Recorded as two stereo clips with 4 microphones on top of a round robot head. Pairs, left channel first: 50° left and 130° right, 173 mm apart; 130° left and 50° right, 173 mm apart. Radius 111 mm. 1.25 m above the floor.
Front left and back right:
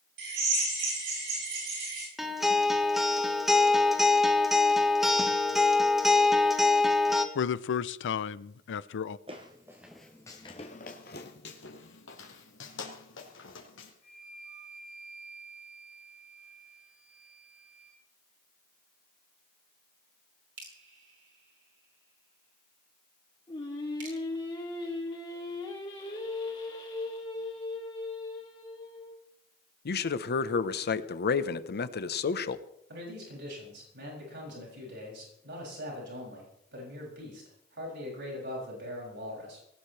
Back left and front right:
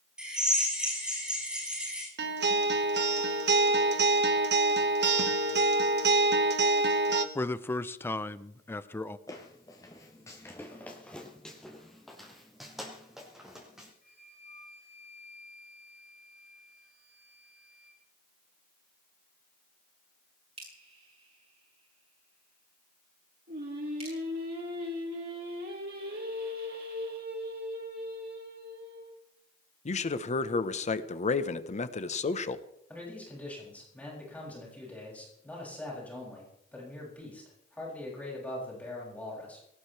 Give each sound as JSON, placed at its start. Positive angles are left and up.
{"t": 0.2, "sound": "a drill", "azimuth_deg": -135, "distance_m": 9.0}
{"t": 2.2, "sound": "a guitar", "azimuth_deg": -40, "distance_m": 1.6}
{"t": 7.3, "sound": "a man speaking", "azimuth_deg": 50, "distance_m": 0.7}
{"t": 9.3, "sound": "footsteps", "azimuth_deg": -170, "distance_m": 1.4}
{"t": 14.0, "sound": "a flute", "azimuth_deg": -70, "distance_m": 9.0}
{"t": 20.6, "sound": "dripping", "azimuth_deg": -110, "distance_m": 6.0}
{"t": 23.5, "sound": "singing", "azimuth_deg": -15, "distance_m": 4.5}
{"t": 29.9, "sound": "a man speaking", "azimuth_deg": 80, "distance_m": 1.1}
{"t": 32.9, "sound": "a man speaking", "azimuth_deg": -150, "distance_m": 7.0}